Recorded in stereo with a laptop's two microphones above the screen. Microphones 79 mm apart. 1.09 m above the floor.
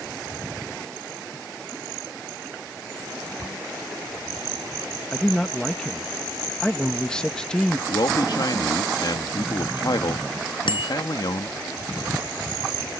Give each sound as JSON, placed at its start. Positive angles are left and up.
{"t": 3.3, "sound": "a squeak", "side_deg": 5}
{"t": 5.1, "sound": "a man speaking", "side_deg": 10}
{"t": 7.9, "sound": "a man speaking", "side_deg": 60}
{"t": 10.7, "sound": "a bicycle bell", "side_deg": 80}